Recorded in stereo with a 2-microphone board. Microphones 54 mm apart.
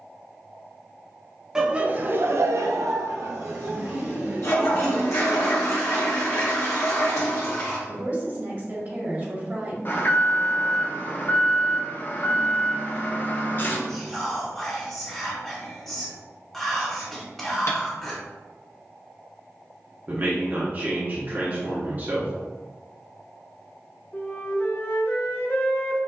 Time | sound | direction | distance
1.6 | laughter | 15° right (ahead or behind) | 0.7 m
4.4 | a toilet flushing | 70° left (ahead or behind) | 1.3 m
7.9 | a woman speaking | 40° right (ahead or behind) | 1.3 m
9.8 | an alarm | 40° left (ahead or behind) | 0.6 m
13.9 | whispering | 10° left (ahead or behind) | 1.2 m
17.7 | tapping | 55° left (ahead or behind) | 1.0 m
20.1 | a man speaking | 35° right (ahead or behind) | 0.8 m
24.1 | a flute | 35° left (ahead or behind) | 0.5 m